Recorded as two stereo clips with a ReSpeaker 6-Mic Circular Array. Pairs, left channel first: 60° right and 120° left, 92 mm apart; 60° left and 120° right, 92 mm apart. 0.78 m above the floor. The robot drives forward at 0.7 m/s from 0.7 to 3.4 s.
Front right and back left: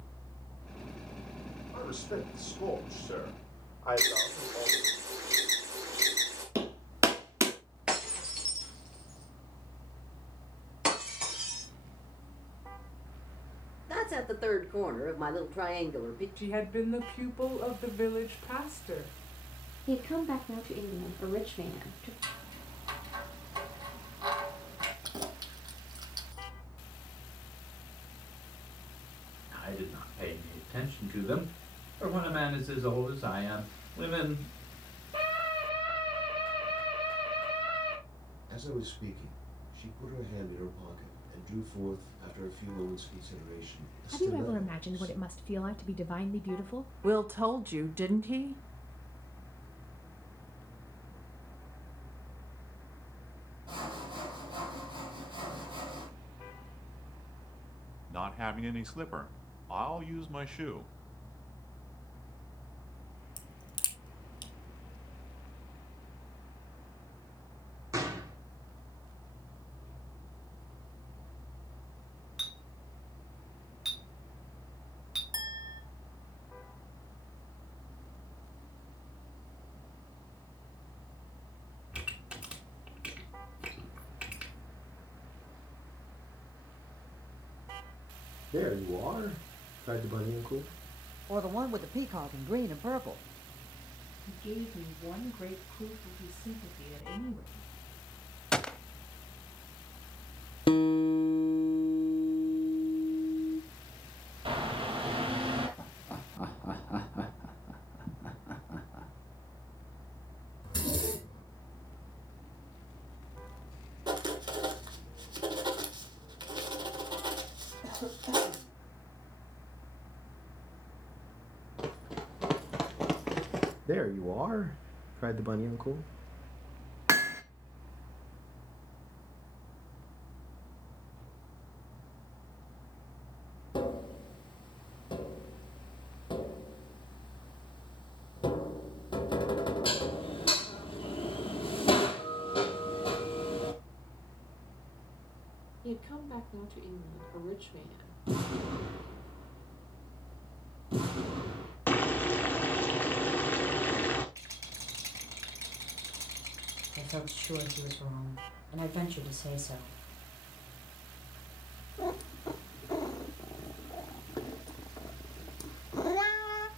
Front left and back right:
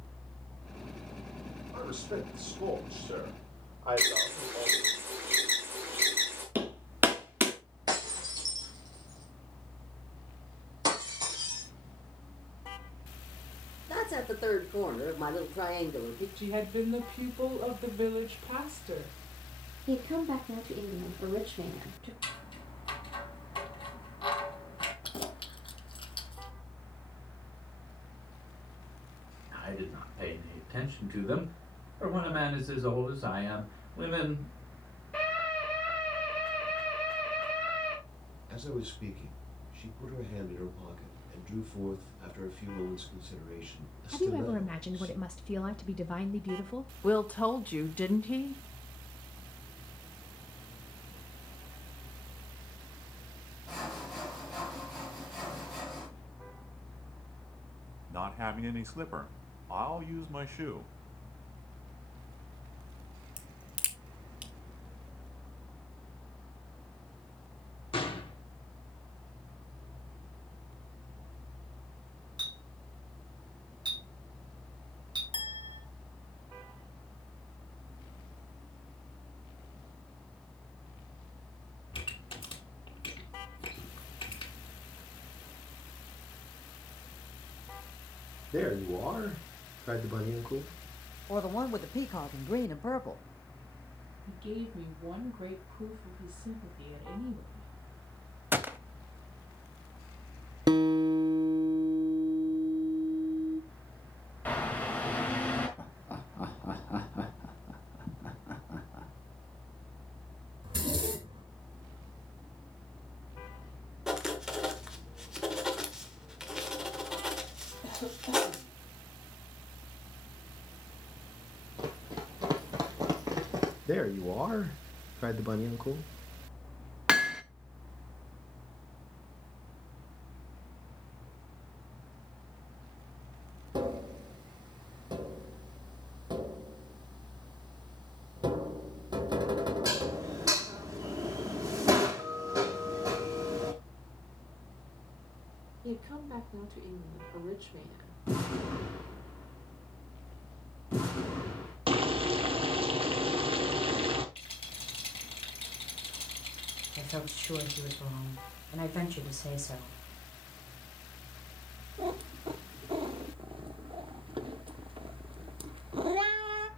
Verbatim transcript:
I respect the Scotch, sir. I love That's at the third corner of my little triangular picture. She had been the pupil of the village pastor. He had come back now to England, a rich man. I did not pay any attention to them, for when a man is as old as I am, women... As I was speaking, she put her hand in her pocket and drew forth, after a few moments' consideration, a Have you ever imagined what it must feel like to be divinely beautiful? Will told you, didn't he? Not having any slipper. I'll use my shoe. There you are, cried the bunny uncle. Or the one with the peacock in green and purple. He gave me one great proof of his sympathy at any rate. There you are, cried the bunny uncle. He had come back now to England, a rich man. I felt sure he was wrong, and I ventured to say so.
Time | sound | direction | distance
1.7 | a man speaking | 95° right | 3 m
4.0 | an alarm | 175° left | 1.9 m
6.5 | hammering | 175° left | 1.6 m
7.9 | breaking glass | 160° right | 3.5 m
13.9 | a woman speaking | 40° left | 2 m
16.4 | a woman speaking | 125° right | 2.0 m
19.9 | a woman speaking | 140° right | 1.7 m
22.2 | scissors | 85° left | 1.6 m
25.0 | keys jangling | 80° left | 0.7 m
29.5 | a man speaking | 170° right | 5 m
35.1 | a scream | 135° left | 3 m
38.5 | a man speaking | 160° left | 3.5 m
44.1 | a woman speaking | 10° right | 0.7 m
47.0 | a woman speaking | 105° left | 0.7 m
53.7 | sawing | 145° left | 4.5 m
58.1 | a man speaking | 165° right | 0.8 m
63.4 | a crack | 45° right | 1.0 m
67.9 | a gunshot | 70° left | 1.6 m
72.4 | a clink | 155° right | 1.7 m
75.3 | a clink | 75° left | 1.6 m
81.9 | a pop | 40° left | 2 m
88.5 | a man speaking | 150° left | 1.8 m
91.3 | a man speaking | 90° left | 0.6 m
94.3 | a woman speaking | 135° right | 3.5 m
98.5 | a gunshot | 130° right | 0.6 m
100.7 | a guitar | 80° right | 0.5 m
104.5 | a bird | 130° left | 1.8 m
105.8 | laughter | straight ahead | 1.3 m
110.6 | a zipper | 100° right | 2 m
114.1 | writing | 155° left | 1.3 m
117.8 | a cough | 75° left | 1.5 m
121.8 | running footsteps | 160° right | 1.9 m
123.9 | a man speaking | 140° left | 0.8 m
127.1 | hammering | 160° left | 0.6 m
133.7 | tapping | 85° right | 0.6 m
139.8 | dishes clattering | 70° right | 1.1 m
145.8 | a woman speaking | 85° right | 1.6 m
148.3 | an explosion | 130° left | 3.5 m
151.9 | boiling | 130° right | 0.9 m
154.3 | a rattle | 65° left | 1.7 m
157.0 | a woman speaking | 120° left | 2.5 m
162.0 | a cat meowing | 105° right | 0.6 m